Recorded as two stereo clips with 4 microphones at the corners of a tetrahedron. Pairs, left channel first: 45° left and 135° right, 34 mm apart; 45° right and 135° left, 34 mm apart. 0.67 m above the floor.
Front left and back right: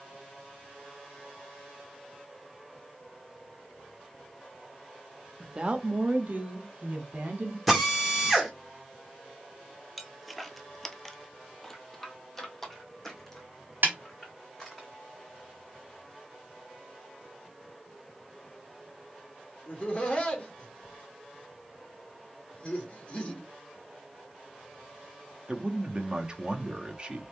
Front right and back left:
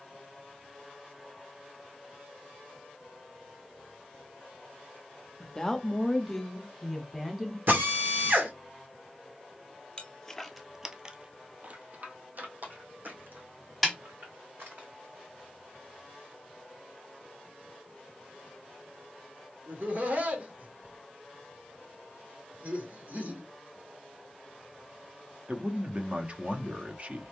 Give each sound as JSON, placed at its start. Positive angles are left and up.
{"t": 5.4, "sound": "a woman speaking", "azimuth_deg": -100, "distance_m": 0.6}
{"t": 7.7, "sound": "a drill", "azimuth_deg": 140, "distance_m": 1.7}
{"t": 10.0, "sound": "footsteps", "azimuth_deg": -40, "distance_m": 0.7}
{"t": 13.8, "sound": "a snare drum", "azimuth_deg": -140, "distance_m": 1.2}
{"t": 19.7, "sound": "laughter", "azimuth_deg": 100, "distance_m": 1.9}
{"t": 25.5, "sound": "a man speaking", "azimuth_deg": 170, "distance_m": 0.8}